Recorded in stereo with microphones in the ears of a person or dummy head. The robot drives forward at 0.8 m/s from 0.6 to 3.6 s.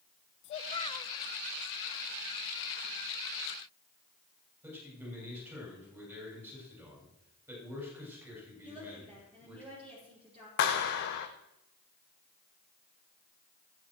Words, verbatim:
Such ignominious terms were there insisted on, that worse could scarcely be You look at imagined, them, and a new which idea seemed to dawn.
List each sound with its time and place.
0.4 s a child speaking: 25° left (ahead or behind), 0.8 m; by 1.1 s 20° left (ahead or behind), 1.1 m
4.6 s a man speaking: 15° right (ahead or behind), 6.5 m
8.6 s a woman speaking: 30° right (ahead or behind), 4.5 m
10.6 s a clap: 60° left (ahead or behind), 1.5 m